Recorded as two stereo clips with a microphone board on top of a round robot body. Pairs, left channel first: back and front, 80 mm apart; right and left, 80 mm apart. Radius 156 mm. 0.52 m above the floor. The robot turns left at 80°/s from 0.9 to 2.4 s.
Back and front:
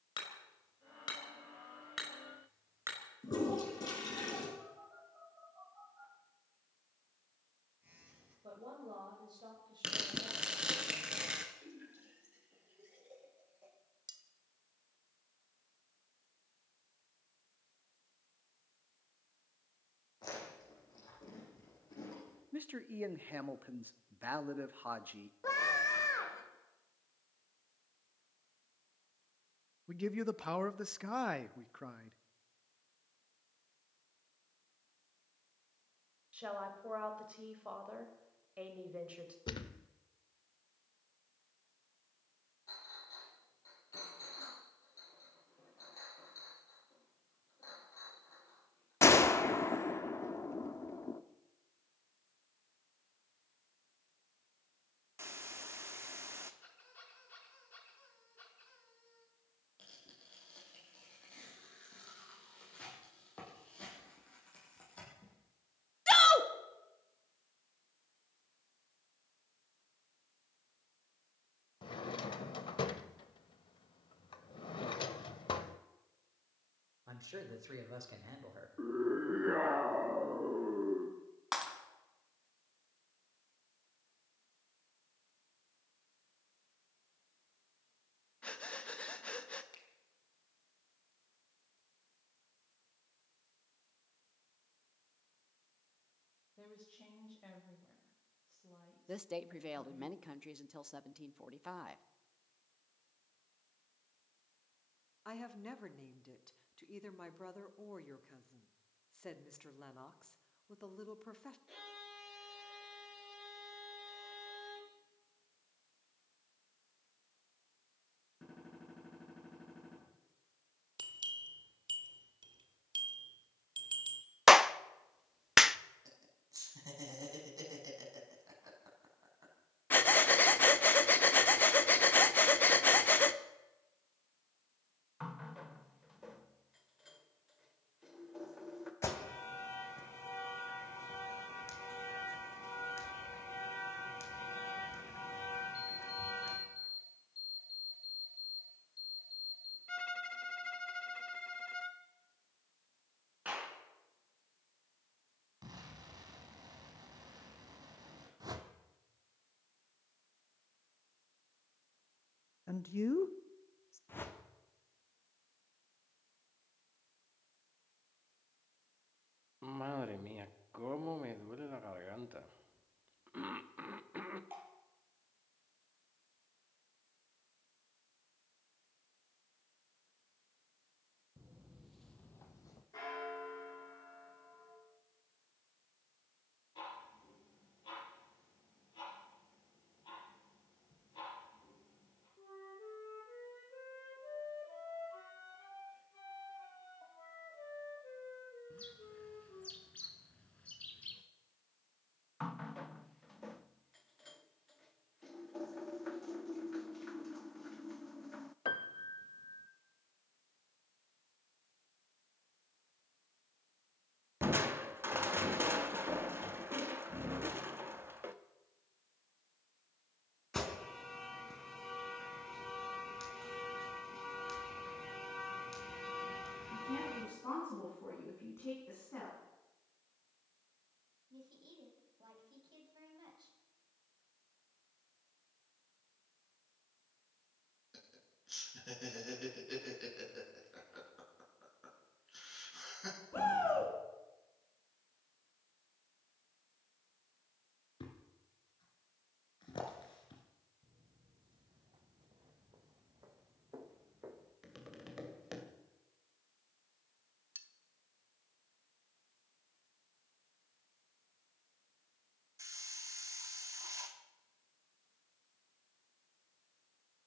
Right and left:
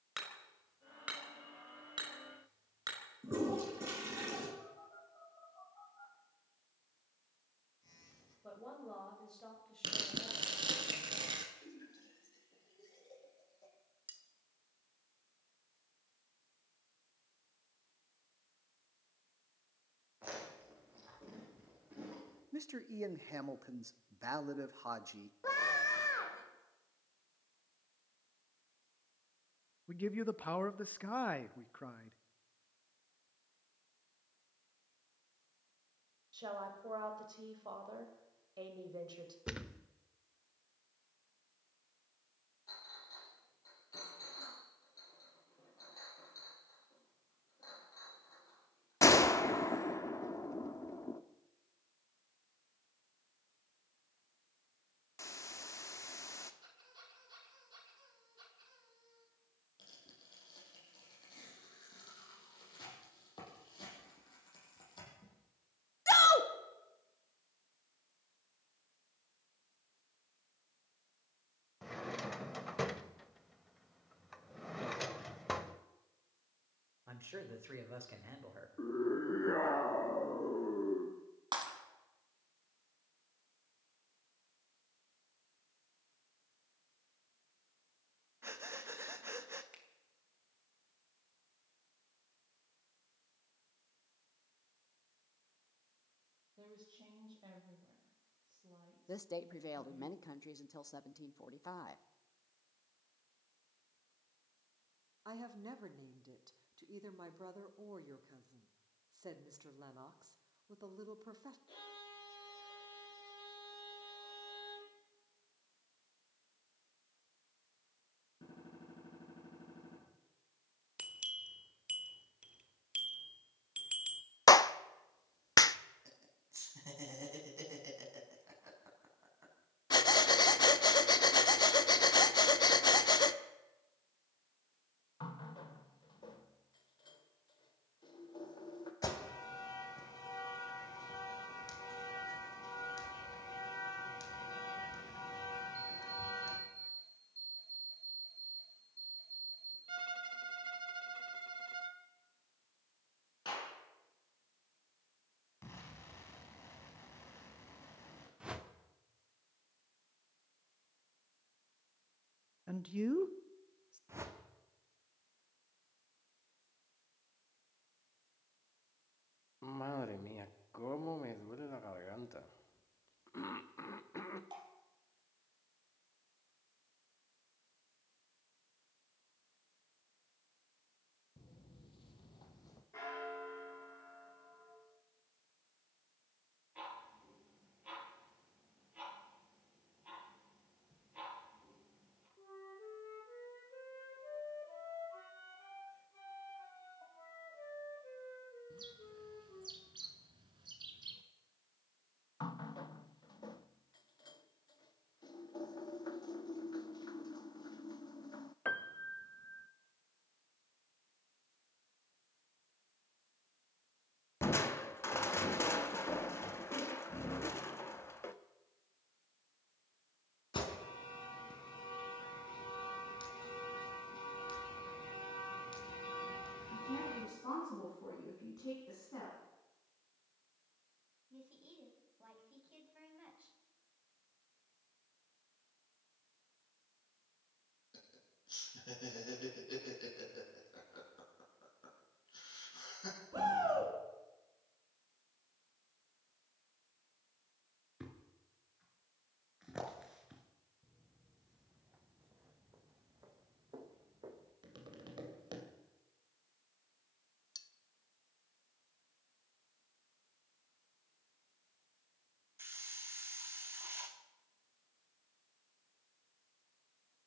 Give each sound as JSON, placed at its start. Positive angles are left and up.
{"t": 0.2, "sound": "hammering", "azimuth_deg": 175, "distance_m": 5.5}
{"t": 3.2, "sound": "a toilet flushing", "azimuth_deg": 145, "distance_m": 5.0}
{"t": 4.6, "sound": "a phone buzzing", "azimuth_deg": -65, "distance_m": 9.0}
{"t": 8.4, "sound": "a woman speaking", "azimuth_deg": -10, "distance_m": 4.0}
{"t": 9.8, "sound": "tearing paper", "azimuth_deg": 80, "distance_m": 2.0}
{"t": 11.5, "sound": "a splash", "azimuth_deg": -65, "distance_m": 9.5}
{"t": 14.1, "sound": "cutlery clinking", "azimuth_deg": 25, "distance_m": 1.3}
{"t": 20.2, "sound": "chewing", "azimuth_deg": 155, "distance_m": 10.0}
{"t": 22.5, "sound": "a man speaking", "azimuth_deg": 60, "distance_m": 1.0}
{"t": 25.4, "sound": "a scream", "azimuth_deg": -135, "distance_m": 3.5}
{"t": 29.9, "sound": "a man speaking", "azimuth_deg": -70, "distance_m": 0.8}
{"t": 36.3, "sound": "a woman speaking", "azimuth_deg": 75, "distance_m": 3.5}
{"t": 39.5, "sound": "a thud", "azimuth_deg": 170, "distance_m": 0.8}
{"t": 42.7, "sound": "a clink", "azimuth_deg": -135, "distance_m": 10.0}
{"t": 49.0, "sound": "a gunshot", "azimuth_deg": -130, "distance_m": 1.1}
{"t": 55.2, "sound": "a hiss", "azimuth_deg": -50, "distance_m": 1.4}
{"t": 56.6, "sound": "a squeak", "azimuth_deg": 115, "distance_m": 6.0}
{"t": 59.8, "sound": "tearing paper", "azimuth_deg": -105, "distance_m": 8.0}
{"t": 66.1, "sound": "a shout", "azimuth_deg": -105, "distance_m": 1.6}
{"t": 71.8, "sound": "a drawer", "azimuth_deg": 180, "distance_m": 0.6}
{"t": 77.1, "sound": "a man speaking", "azimuth_deg": 35, "distance_m": 3.0}
{"t": 78.8, "sound": "a scream", "azimuth_deg": -65, "distance_m": 1.8}
{"t": 81.5, "sound": "breaking glass", "azimuth_deg": 85, "distance_m": 4.0}
{"t": 88.4, "sound": "breathing", "azimuth_deg": 115, "distance_m": 1.5}
{"t": 89.7, "sound": "a finger snap", "azimuth_deg": 165, "distance_m": 3.0}
{"t": 96.6, "sound": "a woman speaking", "azimuth_deg": 105, "distance_m": 3.0}
{"t": 99.1, "sound": "a woman speaking", "azimuth_deg": -80, "distance_m": 0.9}
{"t": 105.2, "sound": "a woman speaking", "azimuth_deg": 100, "distance_m": 1.5}
{"t": 111.7, "sound": "a violin", "azimuth_deg": -85, "distance_m": 8.0}
{"t": 118.4, "sound": "a gunshot", "azimuth_deg": -100, "distance_m": 9.0}
{"t": 121.0, "sound": "a bell", "azimuth_deg": 15, "distance_m": 0.9}
{"t": 124.5, "sound": "a clap", "azimuth_deg": -85, "distance_m": 0.7}
{"t": 126.0, "sound": "laughter", "azimuth_deg": 40, "distance_m": 5.5}
{"t": 129.9, "sound": "breathing", "azimuth_deg": -115, "distance_m": 0.8}
{"t": 135.2, "sound": "a running tap", "azimuth_deg": -85, "distance_m": 1.7}
{"t": 139.0, "sound": "an alarm", "azimuth_deg": -125, "distance_m": 3.0}
{"t": 145.7, "sound": "an alarm clock", "azimuth_deg": 140, "distance_m": 6.0}
{"t": 149.9, "sound": "a violin", "azimuth_deg": 100, "distance_m": 0.6}
{"t": 153.4, "sound": "a clap", "azimuth_deg": -70, "distance_m": 7.0}
{"t": 155.6, "sound": "an explosion", "azimuth_deg": -35, "distance_m": 2.5}
{"t": 158.4, "sound": "a whoosh", "azimuth_deg": 15, "distance_m": 1.6}
{"t": 162.7, "sound": "a man speaking", "azimuth_deg": 155, "distance_m": 0.8}
{"t": 164.1, "sound": "a whoosh", "azimuth_deg": 130, "distance_m": 1.8}
{"t": 169.6, "sound": "a cough", "azimuth_deg": -60, "distance_m": 1.4}
{"t": 174.5, "sound": "dripping", "azimuth_deg": 65, "distance_m": 3.5}
{"t": 181.4, "sound": "footsteps", "azimuth_deg": -55, "distance_m": 1.3}
{"t": 182.9, "sound": "a bell", "azimuth_deg": -140, "distance_m": 6.5}
{"t": 186.8, "sound": "ticking", "azimuth_deg": 165, "distance_m": 8.0}
{"t": 192.4, "sound": "a flute", "azimuth_deg": -140, "distance_m": 3.5}
{"t": 198.7, "sound": "a bird", "azimuth_deg": 110, "distance_m": 1.3}
{"t": 202.4, "sound": "a running tap", "azimuth_deg": -95, "distance_m": 0.6}
{"t": 208.7, "sound": "a piano", "azimuth_deg": -160, "distance_m": 0.6}
{"t": 214.4, "sound": "crushing", "azimuth_deg": -50, "distance_m": 1.3}
{"t": 220.5, "sound": "an alarm", "azimuth_deg": -95, "distance_m": 4.0}
{"t": 226.7, "sound": "a woman speaking", "azimuth_deg": -120, "distance_m": 7.0}
{"t": 231.3, "sound": "a woman speaking", "azimuth_deg": 20, "distance_m": 5.5}
{"t": 237.9, "sound": "laughter", "azimuth_deg": -90, "distance_m": 9.0}
{"t": 243.3, "sound": "a shout", "azimuth_deg": 125, "distance_m": 6.5}
{"t": 248.0, "sound": "a thud", "azimuth_deg": 170, "distance_m": 3.5}
{"t": 250.8, "sound": "footsteps", "azimuth_deg": -5, "distance_m": 2.5}
{"t": 254.6, "sound": "tapping", "azimuth_deg": 85, "distance_m": 2.5}
{"t": 257.6, "sound": "cutlery clinking", "azimuth_deg": -65, "distance_m": 0.8}
{"t": 262.6, "sound": "a hiss", "azimuth_deg": 35, "distance_m": 2.0}